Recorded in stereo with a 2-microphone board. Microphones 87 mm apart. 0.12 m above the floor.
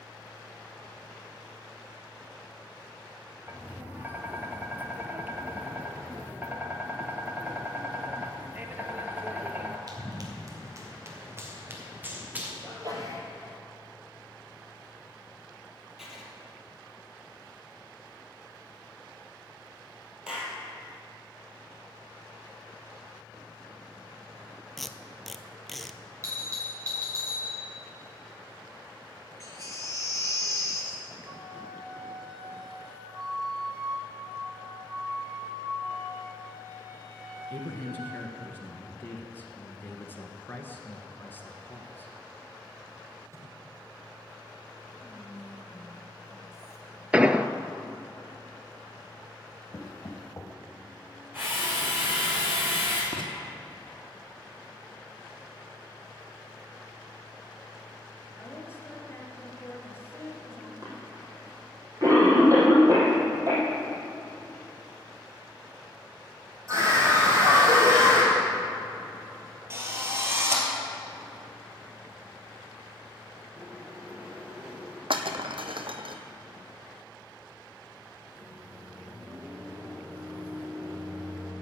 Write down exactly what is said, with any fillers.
Abraham's character is not like David's, and David's like Christ, and Christ like Paul's.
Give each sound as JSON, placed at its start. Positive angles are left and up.
{"t": 3.5, "sound": "tapping", "side_deg": -20, "distance_m": 1.1}
{"t": 9.9, "sound": "running footsteps", "side_deg": -50, "distance_m": 2.5}
{"t": 12.6, "sound": "a sneeze", "side_deg": -45, "distance_m": 3.0}
{"t": 16.0, "sound": "writing", "side_deg": -5, "distance_m": 2.5}
{"t": 20.3, "sound": "a clap", "side_deg": -10, "distance_m": 3.0}
{"t": 24.8, "sound": "tape being pulled", "side_deg": 0, "distance_m": 0.5}
{"t": 26.2, "sound": "a bell", "side_deg": -35, "distance_m": 3.5}
{"t": 29.4, "sound": "a baby crying", "side_deg": 40, "distance_m": 1.9}
{"t": 31.3, "sound": "a flute", "side_deg": -70, "distance_m": 4.5}
{"t": 37.5, "sound": "a man speaking", "side_deg": 25, "distance_m": 1.5}
{"t": 43.3, "sound": "a microwave", "side_deg": -35, "distance_m": 3.5}
{"t": 45.0, "sound": "whispering", "side_deg": -10, "distance_m": 2.5}
{"t": 47.1, "sound": "an explosion", "side_deg": -15, "distance_m": 0.5}
{"t": 49.7, "sound": "knocking", "side_deg": 35, "distance_m": 1.7}
{"t": 51.3, "sound": "a drill", "side_deg": -25, "distance_m": 3.5}
{"t": 53.1, "sound": "writing", "side_deg": 65, "distance_m": 1.6}
{"t": 58.4, "sound": "a woman speaking", "side_deg": 30, "distance_m": 2.0}
{"t": 60.8, "sound": "a cough", "side_deg": -40, "distance_m": 4.0}
{"t": 66.7, "sound": "a scream", "side_deg": -35, "distance_m": 5.0}
{"t": 69.7, "sound": "a drill", "side_deg": -30, "distance_m": 2.5}
{"t": 73.6, "sound": "boiling", "side_deg": -20, "distance_m": 2.0}
{"t": 75.1, "sound": "breaking glass", "side_deg": -85, "distance_m": 0.9}
{"t": 78.3, "sound": "a microwave", "side_deg": -15, "distance_m": 4.0}